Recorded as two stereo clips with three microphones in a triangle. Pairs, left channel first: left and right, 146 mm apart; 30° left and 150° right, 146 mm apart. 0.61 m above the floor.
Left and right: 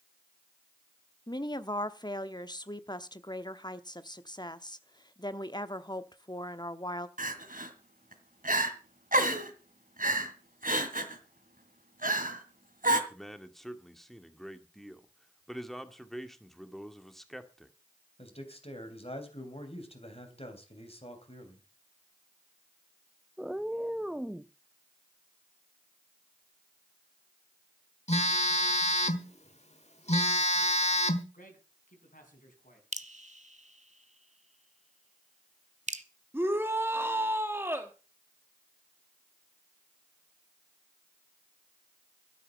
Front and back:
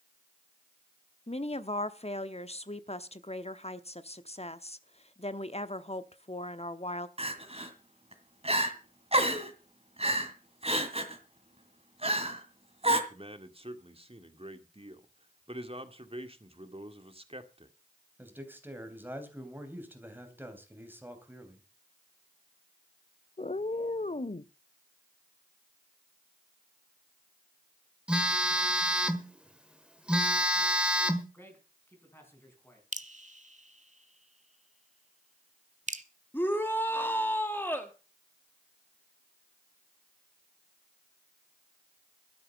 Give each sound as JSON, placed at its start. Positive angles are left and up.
{"t": 1.3, "sound": "a woman speaking", "azimuth_deg": 45, "distance_m": 0.9}
{"t": 7.2, "sound": "crying", "azimuth_deg": -105, "distance_m": 2.0}
{"t": 13.1, "sound": "a man speaking", "azimuth_deg": 180, "distance_m": 1.7}
{"t": 18.2, "sound": "a man speaking", "azimuth_deg": 135, "distance_m": 3.0}
{"t": 23.4, "sound": "a cat meowing", "azimuth_deg": -5, "distance_m": 0.5}
{"t": 28.1, "sound": "a phone buzzing", "azimuth_deg": 130, "distance_m": 1.4}
{"t": 31.3, "sound": "a man speaking", "azimuth_deg": 105, "distance_m": 5.0}
{"t": 32.9, "sound": "dripping", "azimuth_deg": -120, "distance_m": 1.1}
{"t": 36.3, "sound": "a shout", "azimuth_deg": -30, "distance_m": 1.4}